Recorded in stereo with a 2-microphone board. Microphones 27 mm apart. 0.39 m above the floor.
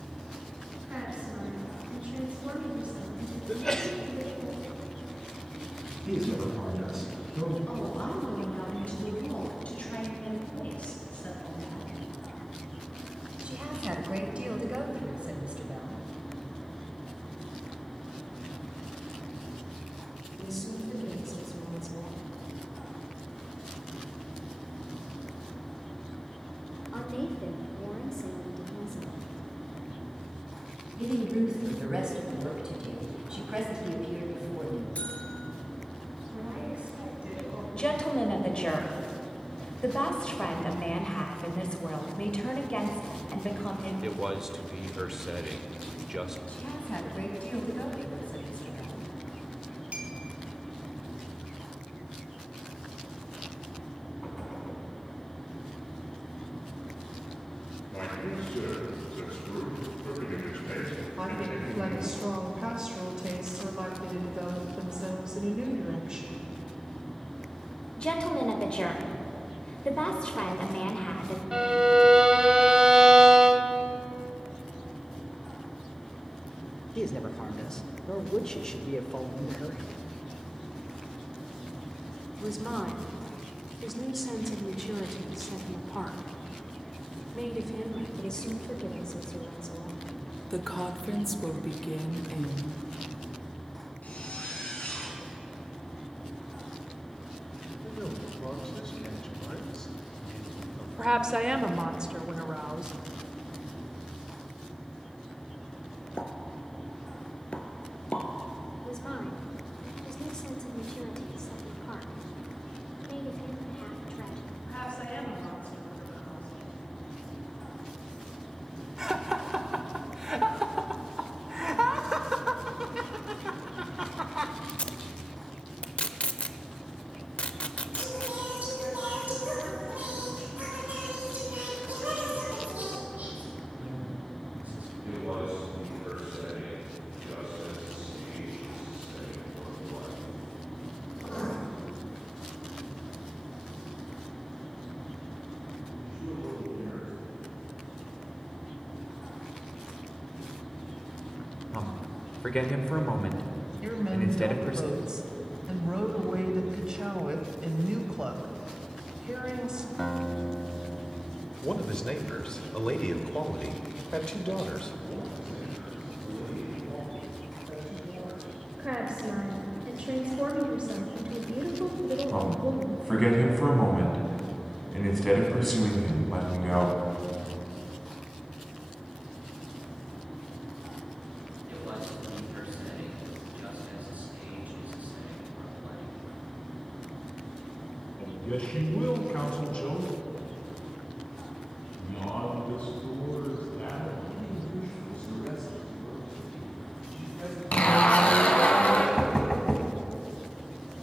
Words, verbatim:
He has never harmed us. Don't. Oh, I'm going out into the world to train employees, said O'Malley. She has had a great deal to go through, said Mister Bell. We'll soon finish this once more. On May fifth, Warren sailed into Elizabeth. Giving Ruth the rest of the work to do, she presently appeared before them. Gentlemen of the jury, the best friend a man hath in this world may turn against him and become him. It was to be her setting, just. She has had a great deal to go through, said Mister Bell. My dear sir, said Scrooge, perfectly his taste. I think like a strong pastoral taste are likely to develop themselves in a new direction. Gentlemen of the jury, the best friend a man has is... He has never harmed us, nor would she should we have fallen into her. It was mine. His new sense of maturity set him apart. Made of him, it is soon forgiven, Mister Lancelot. The conference will begin in... Perhaps I am a monster when aroused. It was mine. His new sense of maturity set me apart. Made of him half tragic. Perhaps I am a monster Forget him for a moment, and instead of pursuing, and rode away to Kachowith in New Club, carrying one of his neighbors, a lady of quality, had two daughters. Crabbe smiled and transforming herself into a beautiful little oh, woman. Forget him for a moment, and instead of pursuing him, let him go. Yes, she will, Counsel Joe. Beyond this door is that of English was the rest of the world.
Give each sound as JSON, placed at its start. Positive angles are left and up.
{"t": 0.8, "sound": "a woman speaking", "side_deg": -55, "distance_m": 4.5}
{"t": 3.5, "sound": "a sneeze", "side_deg": 20, "distance_m": 1.1}
{"t": 6.1, "sound": "a man speaking", "side_deg": -10, "distance_m": 3.5}
{"t": 7.7, "sound": "a woman speaking", "side_deg": 60, "distance_m": 4.5}
{"t": 13.4, "sound": "a woman speaking", "side_deg": -45, "distance_m": 2.0}
{"t": 20.4, "sound": "a woman speaking", "side_deg": 5, "distance_m": 2.5}
{"t": 26.9, "sound": "a woman speaking", "side_deg": 15, "distance_m": 0.9}
{"t": 31.0, "sound": "a woman speaking", "side_deg": -30, "distance_m": 2.0}
{"t": 35.0, "sound": "a buzzer", "side_deg": 70, "distance_m": 1.5}
{"t": 36.3, "sound": "a woman speaking", "side_deg": -55, "distance_m": 3.0}
{"t": 37.7, "sound": "a woman speaking", "side_deg": 40, "distance_m": 1.6}
{"t": 44.0, "sound": "a man speaking", "side_deg": -20, "distance_m": 0.8}
{"t": 46.5, "sound": "a woman speaking", "side_deg": 65, "distance_m": 2.5}
{"t": 49.9, "sound": "a clink", "side_deg": -55, "distance_m": 1.3}
{"t": 54.2, "sound": "knocking", "side_deg": 10, "distance_m": 3.0}
{"t": 57.9, "sound": "a man speaking", "side_deg": 75, "distance_m": 5.5}
{"t": 61.2, "sound": "a woman speaking", "side_deg": -30, "distance_m": 1.2}
{"t": 68.0, "sound": "a woman speaking", "side_deg": 40, "distance_m": 1.2}
{"t": 71.5, "sound": "a violin", "side_deg": -30, "distance_m": 0.8}
{"t": 77.0, "sound": "a man speaking", "side_deg": 20, "distance_m": 0.8}
{"t": 82.4, "sound": "a woman speaking", "side_deg": -5, "distance_m": 1.1}
{"t": 88.2, "sound": "a woman speaking", "side_deg": 30, "distance_m": 1.4}
{"t": 90.5, "sound": "a woman speaking", "side_deg": 10, "distance_m": 0.8}
{"t": 94.0, "sound": "a zipper", "side_deg": 75, "distance_m": 3.0}
{"t": 97.8, "sound": "a man speaking", "side_deg": 20, "distance_m": 1.5}
{"t": 101.0, "sound": "a woman speaking", "side_deg": -30, "distance_m": 0.9}
{"t": 106.2, "sound": "a pop", "side_deg": 50, "distance_m": 1.3}
{"t": 108.8, "sound": "a woman speaking", "side_deg": 25, "distance_m": 1.5}
{"t": 114.7, "sound": "a woman speaking", "side_deg": 80, "distance_m": 4.0}
{"t": 119.0, "sound": "laughter", "side_deg": -20, "distance_m": 0.8}
{"t": 124.7, "sound": "tape being pulled", "side_deg": 50, "distance_m": 0.5}
{"t": 127.9, "sound": "singing", "side_deg": -80, "distance_m": 3.5}
{"t": 133.5, "sound": "a man speaking", "side_deg": -70, "distance_m": 4.5}
{"t": 135.0, "sound": "a man speaking", "side_deg": -75, "distance_m": 6.0}
{"t": 141.2, "sound": "writing", "side_deg": 55, "distance_m": 3.5}
{"t": 146.0, "sound": "a man speaking", "side_deg": -50, "distance_m": 6.0}
{"t": 151.7, "sound": "a man speaking", "side_deg": 30, "distance_m": 1.2}
{"t": 153.8, "sound": "a woman speaking", "side_deg": -25, "distance_m": 1.6}
{"t": 160.0, "sound": "a guitar", "side_deg": 0, "distance_m": 0.7}
{"t": 161.6, "sound": "a man speaking", "side_deg": 30, "distance_m": 1.0}
{"t": 165.0, "sound": "a man speaking", "side_deg": -50, "distance_m": 4.5}
{"t": 168.8, "sound": "a woman speaking", "side_deg": -50, "distance_m": 1.3}
{"t": 172.3, "sound": "a man speaking", "side_deg": 5, "distance_m": 3.0}
{"t": 181.7, "sound": "a man speaking", "side_deg": -80, "distance_m": 4.5}
{"t": 188.2, "sound": "a man speaking", "side_deg": 50, "distance_m": 3.5}
{"t": 192.0, "sound": "a man speaking", "side_deg": 65, "distance_m": 2.5}
{"t": 194.2, "sound": "a woman speaking", "side_deg": 0, "distance_m": 3.5}
{"t": 197.7, "sound": "a zipper", "side_deg": 75, "distance_m": 1.8}
{"t": 199.2, "sound": "knocking", "side_deg": 20, "distance_m": 1.6}